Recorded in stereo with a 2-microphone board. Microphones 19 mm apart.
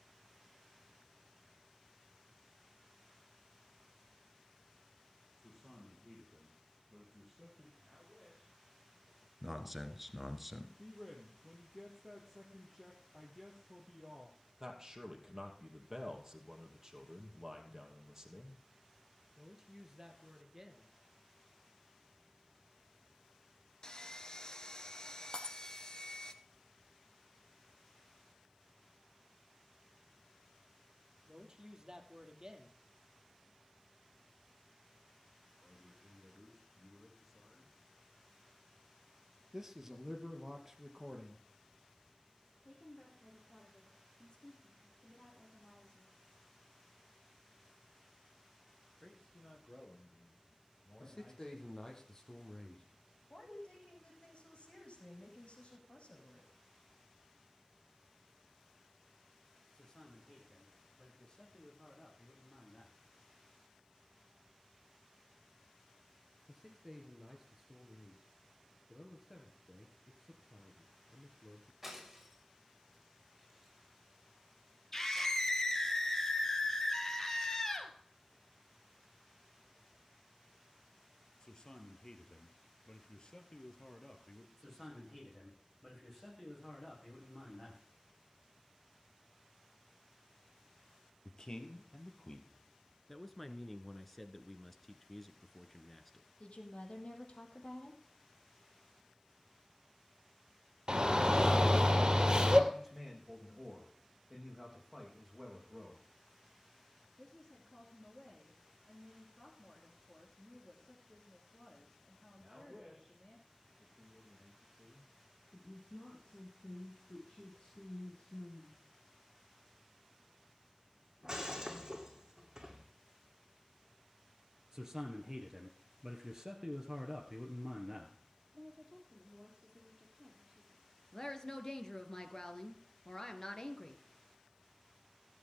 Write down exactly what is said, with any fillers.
Nonsense, nonsense. Erin, when he gets that second check, I guess he'll be off. That surely cannot be the bell, said one of the children, lying down and listening. Don't use that word again. Don't use that word again. This is a LibriVox recording. Taking breath by the closet and speaking to get out like a miser. Grapes do not grow in For six days and nights the storm raged. Why are you taking good things so seriously and making such a fuss over it? Sir Simon hated them, but if Giuseppe was hard up, he wouldn't mind that. For six days and nights the storm raged. But on the seventh day, it subsided, and the flood. Sir Simon hated him, but if Giuseppe was hard up, he would. Sir Simon hated him, but if Giuseppe was hard up, he wouldn't mind that. The king and the queen. That was my meaning when I said that we must teach music before gymnastics. Did your mother never talk about it? Man pulled an oar, they knew how to fight as well as row. Business had called him away, and the sophomore, of course, knew what such business was, and how imperative the man. It was not something that should seem soon. Sir Simon hated him, but if Giuseppe was hard up, he wouldn't mind that. There is no danger of my growling, for I am not angry.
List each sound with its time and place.
5.4 s a man speaking: centre (ahead or behind), 4 m
7.8 s a man speaking: 25° left (ahead or behind), 6.5 m
9.4 s a man speaking: 5° right (ahead or behind), 1.4 m
10.8 s a man speaking: centre (ahead or behind), 2 m
14.6 s a man speaking: 15° right (ahead or behind), 2.5 m
19.4 s a woman speaking: 20° right (ahead or behind), 2 m
23.8 s sawing: 35° left (ahead or behind), 1.1 m
25.3 s breaking glass: 45° left (ahead or behind), 2.5 m
31.3 s a woman speaking: 30° right (ahead or behind), 2.5 m
35.6 s a man speaking: centre (ahead or behind), 6 m
39.5 s a man speaking: 20° right (ahead or behind), 2.5 m
42.6 s a woman speaking: 45° left (ahead or behind), 6 m
49.0 s a man speaking: 55° left (ahead or behind), 5.5 m
51.0 s a man speaking: 30° left (ahead or behind), 3.5 m
53.3 s a woman speaking: 70° left (ahead or behind), 5.5 m
59.7 s a man speaking: 35° left (ahead or behind), 5 m
66.5 s a man speaking: 10° right (ahead or behind), 2 m
71.8 s breaking glass: 5° right (ahead or behind), 8 m
74.9 s a scream: 25° left (ahead or behind), 2 m
81.4 s a man speaking: 40° left (ahead or behind), 1.9 m
84.6 s a man speaking: 20° left (ahead or behind), 8 m
91.2 s a man speaking: 35° left (ahead or behind), 2.5 m
93.1 s a man speaking: 10° left (ahead or behind), 1.2 m
96.4 s a woman speaking: 70° left (ahead or behind), 3 m
100.9 s a shout: 40° right (ahead or behind), 2.5 m
102.7 s a man speaking: 5° left (ahead or behind), 6 m
107.2 s a woman speaking: 30° left (ahead or behind), 3.5 m
112.4 s a man speaking: centre (ahead or behind), 4.5 m
115.5 s a woman speaking: 45° left (ahead or behind), 4.5 m
121.2 s breaking glass: 30° right (ahead or behind), 3 m
124.7 s a man speaking: 20° right (ahead or behind), 1.6 m
128.5 s a woman speaking: 25° right (ahead or behind), 3 m
131.1 s a woman speaking: 30° left (ahead or behind), 1.7 m